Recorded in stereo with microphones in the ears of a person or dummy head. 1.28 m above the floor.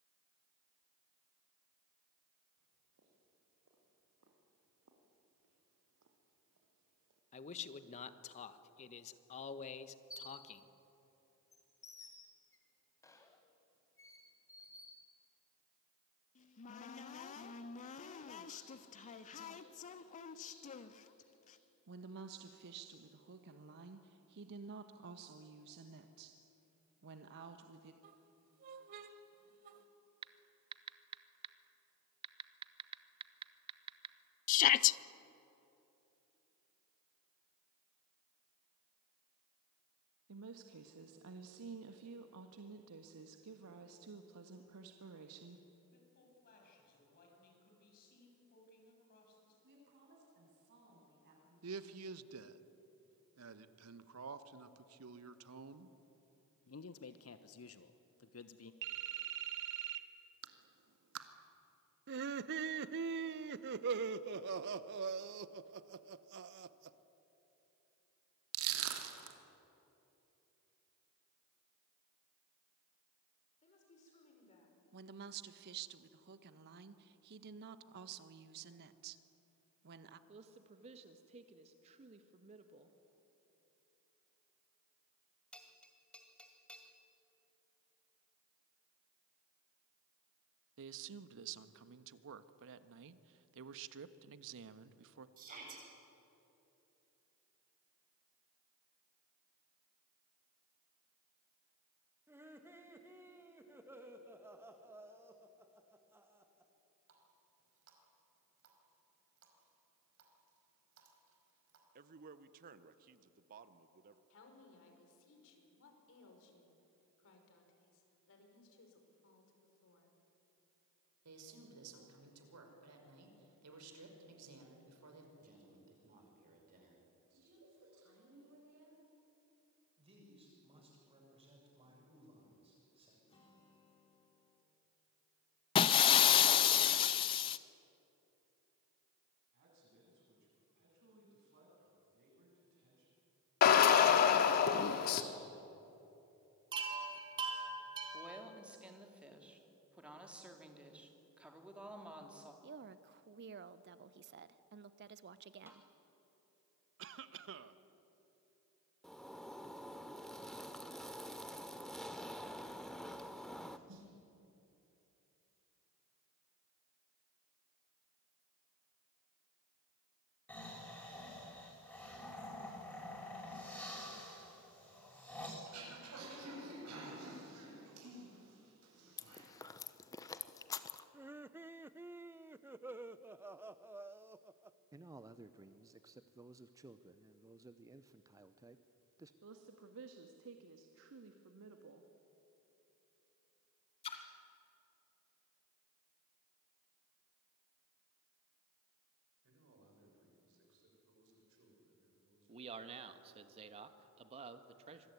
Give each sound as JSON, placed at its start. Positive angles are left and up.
{"t": 2.6, "sound": "footsteps", "side_deg": -65, "distance_m": 8.0}
{"t": 7.3, "sound": "a man speaking", "side_deg": 45, "distance_m": 1.4}
{"t": 10.1, "sound": "a squeak", "side_deg": 15, "distance_m": 1.9}
{"t": 16.4, "sound": "a cupboard door", "side_deg": 35, "distance_m": 1.2}
{"t": 21.9, "sound": "a woman speaking", "side_deg": -55, "distance_m": 1.3}
{"t": 28.0, "sound": "a squeak", "side_deg": -45, "distance_m": 1.5}
{"t": 30.2, "sound": "typing on a keyboard", "side_deg": -25, "distance_m": 1.1}
{"t": 34.5, "sound": "a shout", "side_deg": 35, "distance_m": 0.6}
{"t": 40.3, "sound": "a woman speaking", "side_deg": -80, "distance_m": 1.5}
{"t": 45.9, "sound": "a man speaking", "side_deg": 55, "distance_m": 7.5}
{"t": 49.6, "sound": "a woman speaking", "side_deg": -60, "distance_m": 8.5}
{"t": 51.6, "sound": "a man speaking", "side_deg": -75, "distance_m": 1.5}
{"t": 56.7, "sound": "a man speaking", "side_deg": 65, "distance_m": 1.1}
{"t": 58.8, "sound": "a phone ringing", "side_deg": -65, "distance_m": 1.4}
{"t": 60.4, "sound": "a clap", "side_deg": -70, "distance_m": 1.7}
{"t": 62.1, "sound": "laughter", "side_deg": -55, "distance_m": 0.9}
{"t": 68.5, "sound": "crushing", "side_deg": -80, "distance_m": 3.0}
{"t": 73.6, "sound": "a woman speaking", "side_deg": 30, "distance_m": 5.0}
{"t": 74.9, "sound": "a woman speaking", "side_deg": -50, "distance_m": 1.5}
{"t": 80.3, "sound": "a woman speaking", "side_deg": -30, "distance_m": 1.5}
{"t": 85.5, "sound": "a bell", "side_deg": 0, "distance_m": 1.7}
{"t": 90.8, "sound": "a man speaking", "side_deg": -70, "distance_m": 1.2}
{"t": 95.4, "sound": "a shout", "side_deg": -45, "distance_m": 8.0}
{"t": 102.3, "sound": "laughter", "side_deg": -15, "distance_m": 2.0}
{"t": 107.1, "sound": "a running tap", "side_deg": -70, "distance_m": 4.5}
{"t": 112.0, "sound": "a man speaking", "side_deg": -45, "distance_m": 1.0}
{"t": 114.3, "sound": "a woman speaking", "side_deg": 80, "distance_m": 5.5}
{"t": 121.2, "sound": "a man speaking", "side_deg": -85, "distance_m": 5.5}
{"t": 125.4, "sound": "a man speaking", "side_deg": -45, "distance_m": 5.0}
{"t": 127.3, "sound": "a woman speaking", "side_deg": -75, "distance_m": 5.5}
{"t": 130.0, "sound": "a man speaking", "side_deg": -30, "distance_m": 7.0}
{"t": 133.3, "sound": "a guitar", "side_deg": 25, "distance_m": 3.5}
{"t": 135.8, "sound": "breaking glass", "side_deg": 30, "distance_m": 0.6}
{"t": 139.5, "sound": "a man speaking", "side_deg": -60, "distance_m": 10.0}
{"t": 143.6, "sound": "a drill", "side_deg": 50, "distance_m": 1.5}
{"t": 146.7, "sound": "a chime", "side_deg": -20, "distance_m": 3.0}
{"t": 148.1, "sound": "a woman speaking", "side_deg": -5, "distance_m": 3.0}
{"t": 152.6, "sound": "a woman speaking", "side_deg": -55, "distance_m": 0.8}
{"t": 155.7, "sound": "a snare drum", "side_deg": -15, "distance_m": 2.0}
{"t": 157.0, "sound": "a cough", "side_deg": -65, "distance_m": 1.2}
{"t": 159.0, "sound": "a zipper", "side_deg": 10, "distance_m": 1.3}
{"t": 163.9, "sound": "a snare drum", "side_deg": -75, "distance_m": 6.5}
{"t": 170.5, "sound": "snoring", "side_deg": 5, "distance_m": 6.5}
{"t": 175.6, "sound": "throat clearing", "side_deg": -85, "distance_m": 9.0}
{"t": 179.2, "sound": "chewing", "side_deg": 20, "distance_m": 1.1}
{"t": 181.1, "sound": "laughter", "side_deg": -15, "distance_m": 0.6}
{"t": 184.9, "sound": "a man speaking", "side_deg": -20, "distance_m": 0.6}
{"t": 189.4, "sound": "a woman speaking", "side_deg": -70, "distance_m": 1.6}
{"t": 194.0, "sound": "a splash", "side_deg": 40, "distance_m": 2.0}
{"t": 199.4, "sound": "a man speaking", "side_deg": -70, "distance_m": 7.0}
{"t": 202.5, "sound": "a man speaking", "side_deg": -30, "distance_m": 1.2}